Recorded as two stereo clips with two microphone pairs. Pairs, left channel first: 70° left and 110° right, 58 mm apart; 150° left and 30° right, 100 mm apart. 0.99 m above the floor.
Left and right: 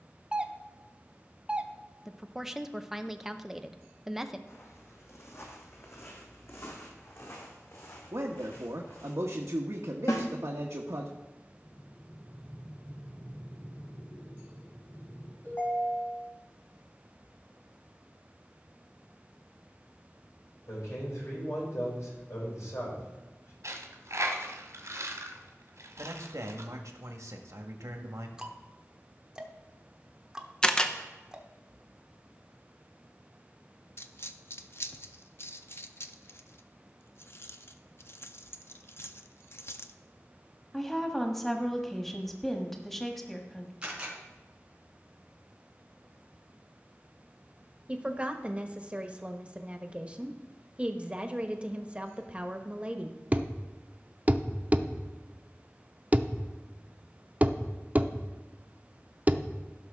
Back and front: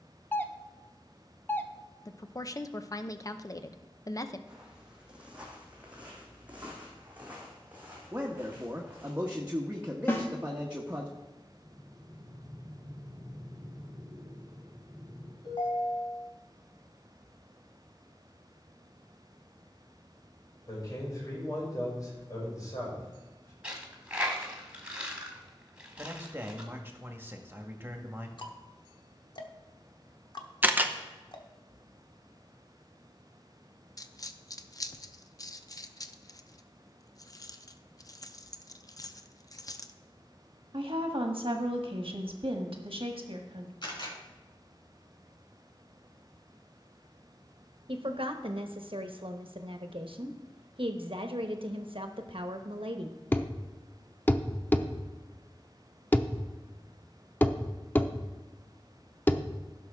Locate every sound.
0.3 s a doorbell: 160° right, 0.7 m
2.0 s a woman speaking: 175° left, 0.7 m
4.5 s footsteps: 50° left, 2 m; by 9.1 s 40° left, 4.5 m
8.1 s a man speaking: 100° right, 1.1 m
10.1 s a snare drum: 85° left, 1.4 m
11.6 s breathing: 30° left, 2.5 m
15.4 s a ringtone: 125° left, 3 m
20.7 s a man speaking: 95° left, 5.5 m
23.6 s a dropped coin: 110° right, 1.6 m
26.0 s a man speaking: 95° right, 1.6 m
28.4 s ticking: straight behind, 1.0 m
30.6 s a camera shutter: 15° left, 0.7 m
34.0 s a dropped coin: 105° left, 0.5 m
40.7 s a woman speaking: 15° right, 1.3 m
43.8 s a camera shutter: 175° right, 3 m
47.9 s a woman speaking: 40° right, 1.1 m
53.3 s a thud: 150° right, 0.6 m